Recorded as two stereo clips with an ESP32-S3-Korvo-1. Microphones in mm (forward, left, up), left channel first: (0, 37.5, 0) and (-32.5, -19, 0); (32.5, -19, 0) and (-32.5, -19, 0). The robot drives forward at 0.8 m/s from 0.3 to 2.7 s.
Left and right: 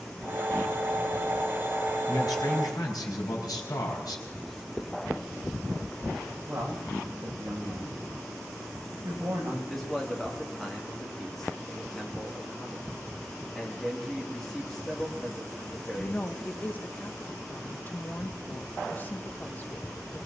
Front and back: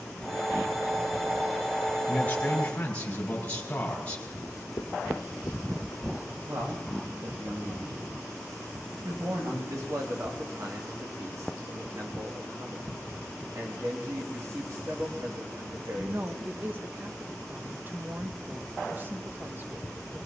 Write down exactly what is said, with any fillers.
We have strange fancies about the stars. Well, before now, this was about the time of the feast in the temple of Kamo, and Genji received several presents from the fairy. No, it is the capital time to mourn for or sympathize with the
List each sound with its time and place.
2.1 s a man speaking: 60° left, 5 m; by 4.2 s 70° left, 4.5 m
4.4 s writing: 20° right, 1.4 m
6.5 s a man speaking: straight behind, 7 m
9.7 s a man speaking: 145° left, 2.5 m
16.0 s a woman speaking: 125° left, 0.9 m